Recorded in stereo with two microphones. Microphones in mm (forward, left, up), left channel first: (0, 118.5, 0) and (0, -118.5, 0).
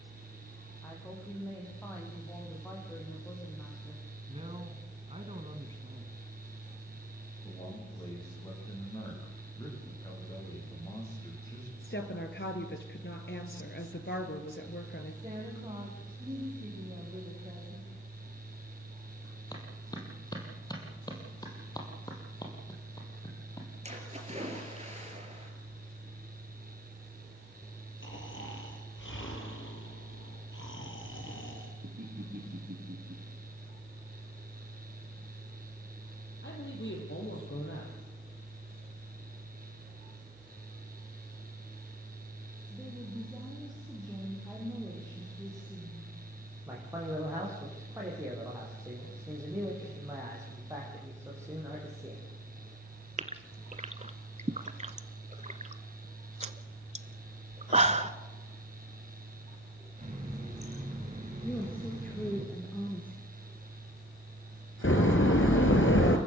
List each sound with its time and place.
0.8 s a woman speaking: 5° left (ahead or behind), 6 m
4.3 s a man speaking: 30° right (ahead or behind), 1.5 m
7.4 s a man speaking: 15° left (ahead or behind), 8.5 m
11.8 s a woman speaking: 55° left (ahead or behind), 2.5 m
15.2 s a woman speaking: 20° right (ahead or behind), 7.5 m
19.5 s a clap: 15° left (ahead or behind), 4 m
23.9 s a splash: 30° right (ahead or behind), 3.5 m
28.0 s snoring: 60° left (ahead or behind), 3.5 m
31.8 s laughter: 45° right (ahead or behind), 4 m
36.4 s a man speaking: 55° left (ahead or behind), 5 m
42.7 s a woman speaking: centre (ahead or behind), 5 m
46.7 s a man speaking: 10° right (ahead or behind), 5.5 m
53.2 s a gasp: 30° right (ahead or behind), 0.9 m
60.0 s a running tap: 30° right (ahead or behind), 9 m
61.4 s a woman speaking: 10° left (ahead or behind), 2 m
64.8 s a door slam: 65° left (ahead or behind), 2 m